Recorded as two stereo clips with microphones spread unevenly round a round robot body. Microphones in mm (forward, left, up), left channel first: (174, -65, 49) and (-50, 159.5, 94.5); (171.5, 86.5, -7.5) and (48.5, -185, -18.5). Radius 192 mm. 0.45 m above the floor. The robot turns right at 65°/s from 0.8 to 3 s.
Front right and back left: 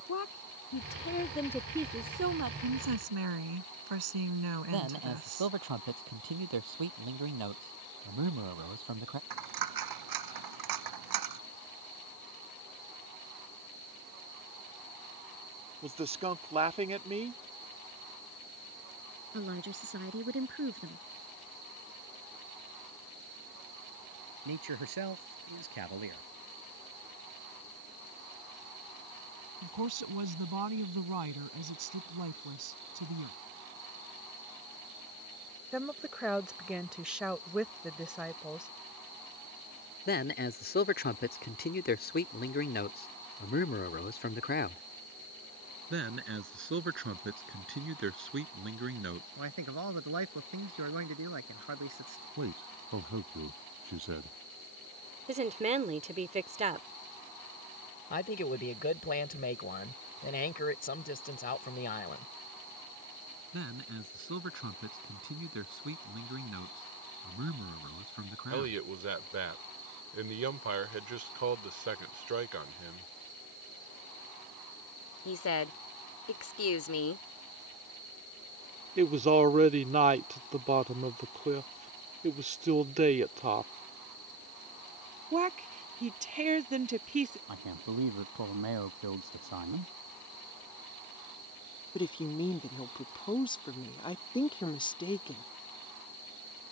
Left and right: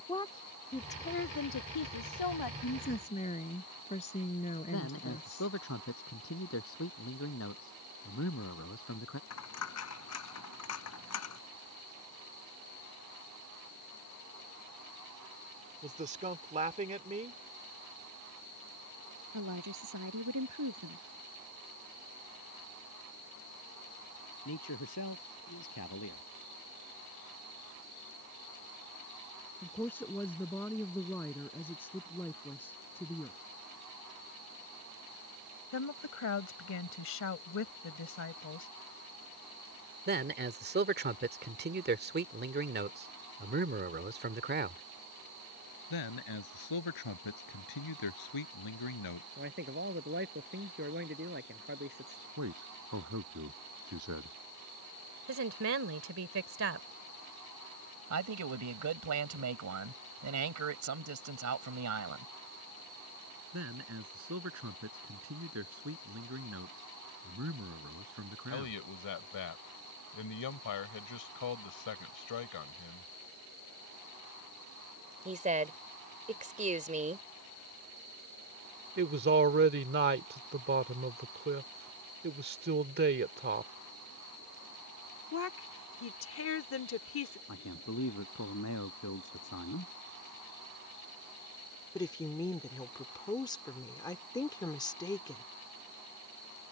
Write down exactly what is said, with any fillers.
What would tear them to pieces so much? Princess Mary, foreseeing no end Then, to as the this. silver trumpets continued their sweet, lingering notes, a murmur arose from the crowd. Was the skunk laughing at me? A larger society would improve them. Nature herself is cavalier. Of course, it was the body of the rider as it slipped lifeless to the earth. Some of the crowds began to shout with the disciples. Then, as the silver trumpets continued their sweet, lingering notes, a murmur arose from the crowd. Then, as the silver trumpets continued their sweet, lingering notes... When I think of all the delightful things you are going to do, I can hardly sit still. Wait, I'll help you, she said. Isn't manly to be fixed up. I think it would be a good plan to make one, then anchor it some distance out from the island. Then, as the silver trumpets continued their sweet, lingering notes, a murmur arose from the crowd. Elliot was at bat, and the umpire had just called the second strike on him. He said, "Excuse me." It was already night at the bottom of the cliff. It was still day at top. Whack! He tears them to pieces. I can't believe that Ptolemy killed St. Simon. But if you mean that he'll propose for me, I think you're mistaken.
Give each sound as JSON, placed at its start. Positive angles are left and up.
{"t": 0.1, "sound": "a woman speaking", "azimuth_deg": -10}
{"t": 2.6, "sound": "a woman speaking", "azimuth_deg": 115}
{"t": 4.7, "sound": "a man speaking", "azimuth_deg": 125}
{"t": 9.3, "sound": "a dropped coin", "azimuth_deg": 120}
{"t": 15.8, "sound": "a man speaking", "azimuth_deg": -155}
{"t": 19.3, "sound": "a woman speaking", "azimuth_deg": -165}
{"t": 24.4, "sound": "a man speaking", "azimuth_deg": 120}
{"t": 29.6, "sound": "a woman speaking", "azimuth_deg": 150}
{"t": 35.7, "sound": "a woman speaking", "azimuth_deg": 45}
{"t": 40.1, "sound": "a man speaking", "azimuth_deg": -80}
{"t": 45.9, "sound": "a man speaking", "azimuth_deg": 85}
{"t": 49.4, "sound": "a man speaking", "azimuth_deg": 180}
{"t": 52.4, "sound": "a man speaking", "azimuth_deg": -170}
{"t": 55.3, "sound": "a woman speaking", "azimuth_deg": -155}
{"t": 58.1, "sound": "a man speaking", "azimuth_deg": -100}
{"t": 63.5, "sound": "a man speaking", "azimuth_deg": -170}
{"t": 68.5, "sound": "a man speaking", "azimuth_deg": 90}
{"t": 75.2, "sound": "a woman speaking", "azimuth_deg": -55}
{"t": 79.0, "sound": "a man speaking", "azimuth_deg": -155}
{"t": 85.3, "sound": "a woman speaking", "azimuth_deg": 65}
{"t": 87.5, "sound": "a man speaking", "azimuth_deg": 120}
{"t": 92.0, "sound": "a woman speaking", "azimuth_deg": 0}